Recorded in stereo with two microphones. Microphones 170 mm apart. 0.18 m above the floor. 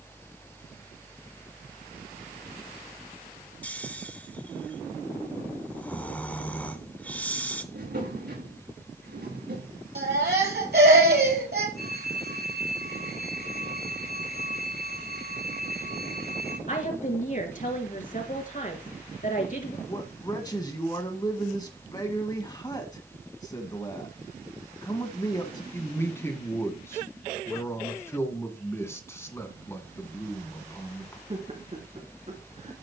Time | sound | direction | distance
3.6 | snoring | 10° left (ahead or behind) | 1.2 m
7.7 | a drawer | 70° right (ahead or behind) | 8 m
9.9 | a baby crying | 70° right (ahead or behind) | 4 m
11.8 | a phone ringing | 70° right (ahead or behind) | 5.5 m
16.7 | a woman speaking | 50° left (ahead or behind) | 3 m
19.9 | a man speaking | 25° left (ahead or behind) | 1.2 m
25.7 | a man speaking | 15° left (ahead or behind) | 1.9 m
31.3 | laughter | 40° right (ahead or behind) | 2.5 m